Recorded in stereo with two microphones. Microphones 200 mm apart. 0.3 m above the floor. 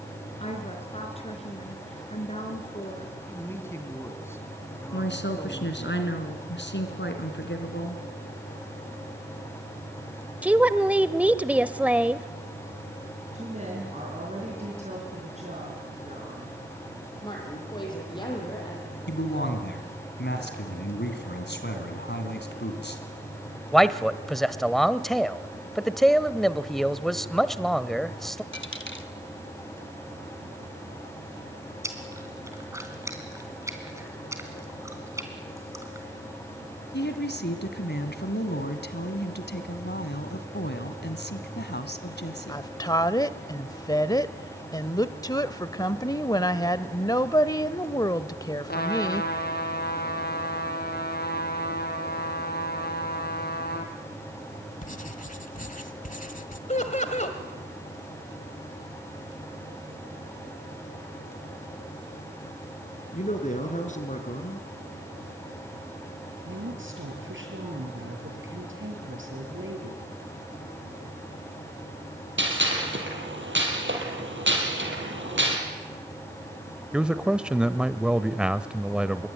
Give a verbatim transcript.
My selfishness, I know, must seem quite unforgivable. She wouldn't leave me to be a slave. Two men are already detailed for the job. Martin plays the younger and... You belong there, masculine in reefer and sweater and high-laced boots. Whitefoot possessed a long tail, but the tail of Nimbleheels was much longer. Sl- He had received a command from the Lord telling him to take a vial of oil and seek the house of Jesse. I've taught it and fed it and looked to it for company when I had nobody in the world to care for me. You know the outhouse in my garden? You would start for showing her the cantankerous old lady. It was a question that might well be asked in the light of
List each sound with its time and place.
0.4 s a woman speaking: 30° left (ahead or behind), 3.5 m
3.3 s a man speaking: 15° left (ahead or behind), 3 m
4.9 s a woman speaking: 65° left (ahead or behind), 3 m
10.4 s a woman speaking: 5° right (ahead or behind), 0.9 m
13.3 s a woman speaking: 35° right (ahead or behind), 5 m
17.2 s a woman speaking: 20° left (ahead or behind), 9 m
19.1 s a man speaking: 60° left (ahead or behind), 3 m
23.7 s a man speaking: centre (ahead or behind), 1.0 m
28.5 s a dropped coin: 75° left (ahead or behind), 1.6 m
31.8 s chewing: 15° right (ahead or behind), 3 m
36.9 s a woman speaking: 60° left (ahead or behind), 2.0 m
42.5 s a woman speaking: 20° left (ahead or behind), 0.9 m
48.7 s a trumpet: 50° left (ahead or behind), 2 m
54.8 s writing: 40° left (ahead or behind), 1.1 m
56.7 s laughter: 35° left (ahead or behind), 1.7 m
63.1 s a man speaking: 40° left (ahead or behind), 3.5 m
66.5 s a woman speaking: 80° right, 6 m
72.4 s a gunshot: 70° right (ahead or behind), 4.5 m
76.9 s a man speaking: 5° right (ahead or behind), 0.9 m